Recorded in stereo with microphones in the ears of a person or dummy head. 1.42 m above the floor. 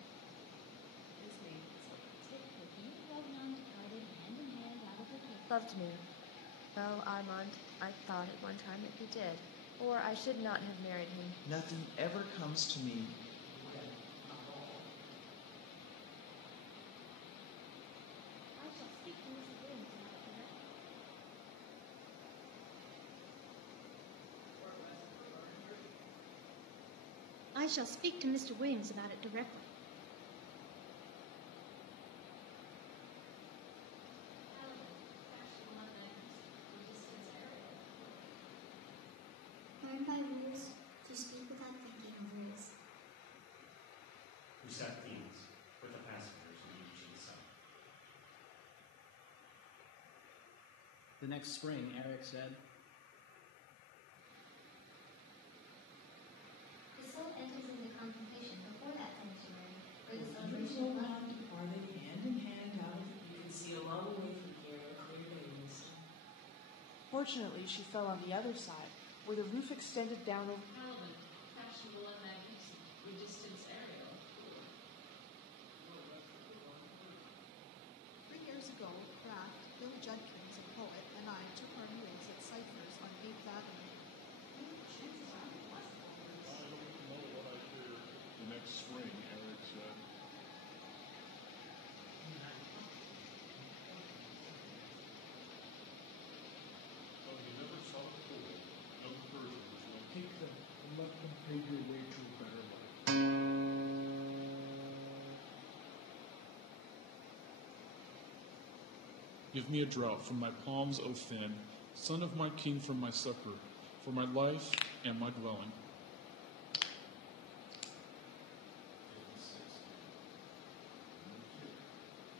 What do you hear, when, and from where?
1.2 s a woman speaking: 55° left (ahead or behind), 2.5 m
2.6 s a woman speaking: 25° left (ahead or behind), 1.8 m
5.5 s a woman speaking: 75° left (ahead or behind), 0.9 m
11.4 s a woman speaking: 40° left (ahead or behind), 1.0 m
13.4 s a woman speaking: 20° left (ahead or behind), 8.5 m
18.6 s a woman speaking: 5° right (ahead or behind), 1.5 m
24.6 s a man speaking: 60° left (ahead or behind), 9 m
27.6 s a woman speaking: 55° right (ahead or behind), 0.7 m
34.5 s a woman speaking: 35° left (ahead or behind), 6.5 m
39.8 s a woman speaking: 70° right (ahead or behind), 1.7 m
44.6 s a man speaking: 50° left (ahead or behind), 7.5 m
51.2 s a man speaking: 85° left, 1.0 m
57.0 s a woman speaking: 55° left (ahead or behind), 10 m
60.1 s a woman speaking: 40° left (ahead or behind), 3 m
63.2 s a woman speaking: 45° left (ahead or behind), 7 m
67.1 s a woman speaking: 20° left (ahead or behind), 0.9 m
70.7 s a woman speaking: 65° left (ahead or behind), 4 m
75.8 s a man speaking: 40° right (ahead or behind), 2.5 m
78.3 s a woman speaking: 65° left (ahead or behind), 1.3 m
84.5 s a woman speaking: 30° left (ahead or behind), 9 m
86.4 s a man speaking: 20° right (ahead or behind), 1.3 m
88.4 s a man speaking: 10° left (ahead or behind), 1.7 m
92.2 s a man speaking: 35° left (ahead or behind), 7 m
97.2 s a man speaking: 55° left (ahead or behind), 2.5 m
100.1 s a man speaking: 60° left (ahead or behind), 1.5 m
103.1 s a guitar: 60° right (ahead or behind), 0.9 m
109.5 s a man speaking: 35° right (ahead or behind), 0.8 m
114.7 s a pop: 25° left (ahead or behind), 0.6 m
119.1 s a man speaking: 55° left (ahead or behind), 9.5 m